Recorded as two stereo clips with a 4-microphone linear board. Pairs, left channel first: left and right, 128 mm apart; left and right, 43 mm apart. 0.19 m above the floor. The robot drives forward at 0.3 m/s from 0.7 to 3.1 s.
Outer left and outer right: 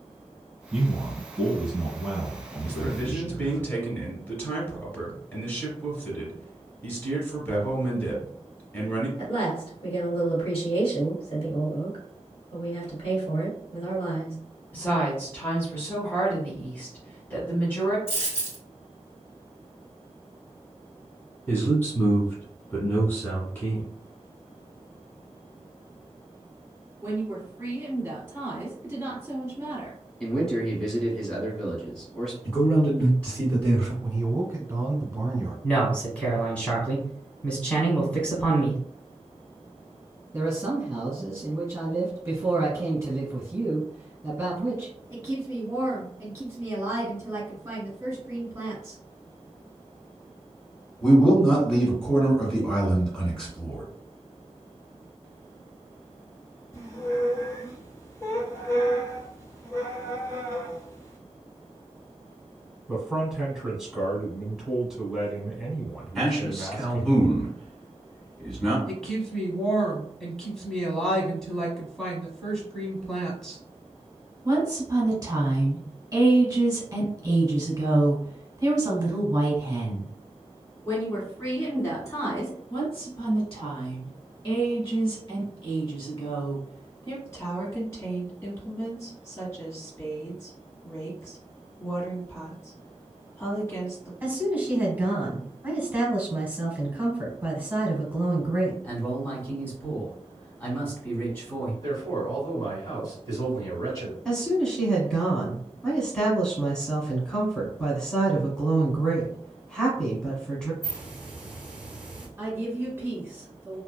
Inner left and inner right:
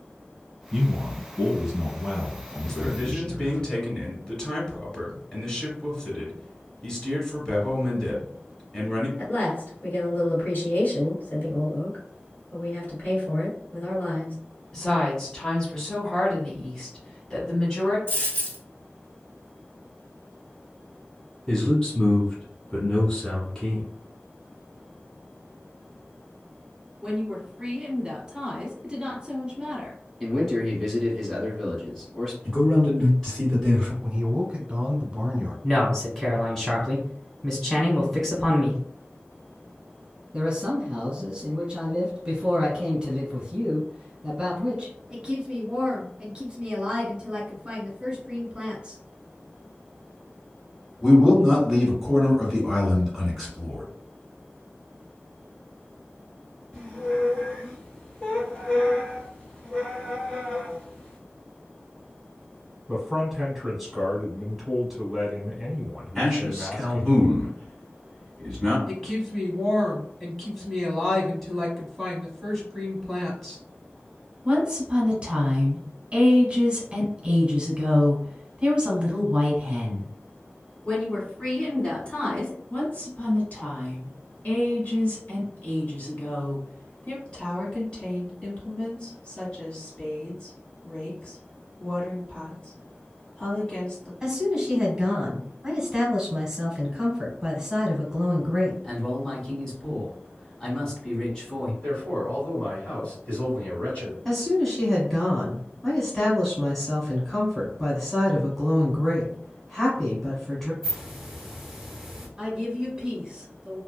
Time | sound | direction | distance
0.7 | a man speaking | 5° right (ahead or behind) | 1.4 m
2.6 | a man speaking | 20° left (ahead or behind) | 1.0 m
9.2 | a woman speaking | 50° left (ahead or behind) | 1.7 m
14.7 | a woman speaking | 20° left (ahead or behind) | 1.0 m
18.1 | a dropped coin | 50° left (ahead or behind) | 1.7 m
21.5 | a man speaking | 20° left (ahead or behind) | 1.1 m
27.0 | a woman speaking | 20° right (ahead or behind) | 1.8 m
30.2 | a man speaking | 5° left (ahead or behind) | 1.2 m
32.4 | a man speaking | 15° left (ahead or behind) | 1.5 m
34.0 | a man speaking | 25° right (ahead or behind) | 1.1 m
35.6 | a man speaking | 10° left (ahead or behind) | 1.1 m
40.3 | a man speaking | 20° right (ahead or behind) | 1.6 m
45.1 | a woman speaking | 20° right (ahead or behind) | 1.4 m
51.0 | a man speaking | 5° left (ahead or behind) | 1.5 m
56.7 | a squeak | 25° left (ahead or behind) | 0.8 m
62.9 | a man speaking | 5° right (ahead or behind) | 1.0 m
66.2 | a man speaking | 5° left (ahead or behind) | 1.6 m
68.9 | a woman speaking | 5° left (ahead or behind) | 1.0 m
74.5 | a woman speaking | 30° right (ahead or behind) | 1.1 m
80.8 | a woman speaking | 25° left (ahead or behind) | 1.6 m
82.7 | a woman speaking | 45° left (ahead or behind) | 1.3 m
87.2 | a woman speaking | 25° left (ahead or behind) | 1.7 m
94.2 | a woman speaking | 15° right (ahead or behind) | 1.2 m
98.8 | a man speaking | 15° left (ahead or behind) | 1.1 m
101.8 | a man speaking | 35° left (ahead or behind) | 2.0 m
104.2 | a woman speaking | 5° left (ahead or behind) | 1.1 m
110.8 | a hiss | 10° right (ahead or behind) | 1.2 m
112.4 | a woman speaking | 20° right (ahead or behind) | 1.5 m